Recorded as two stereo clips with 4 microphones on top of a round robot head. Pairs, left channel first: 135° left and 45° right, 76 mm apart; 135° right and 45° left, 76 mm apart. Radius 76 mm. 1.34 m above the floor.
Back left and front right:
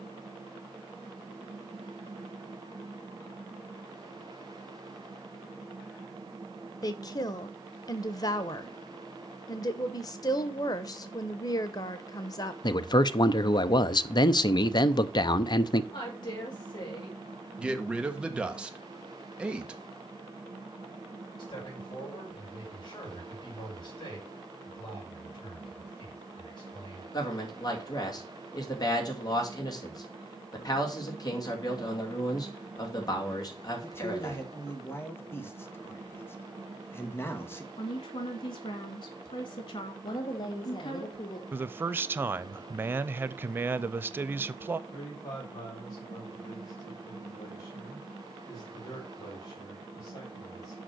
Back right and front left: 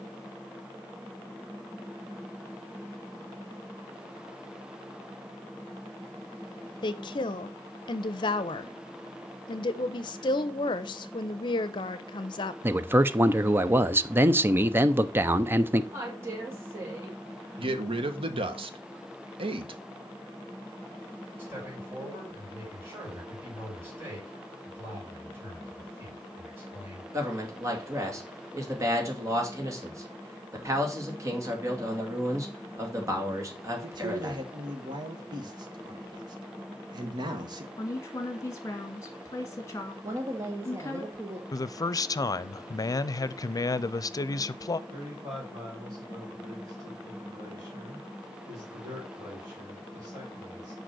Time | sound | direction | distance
6.8 | a woman speaking | 175° right | 0.7 m
12.6 | a man speaking | 105° left | 0.6 m
15.9 | a woman speaking | 105° left | 5 m
17.6 | a man speaking | 35° left | 1.2 m
21.4 | a man speaking | 105° left | 5.5 m
27.1 | a man speaking | 95° left | 2.5 m
33.8 | a man speaking | 75° left | 1.6 m
37.8 | a woman speaking | 165° left | 1.9 m
40.0 | a woman speaking | 100° left | 1.0 m
41.5 | a man speaking | 105° right | 0.6 m
44.9 | a man speaking | 90° left | 4 m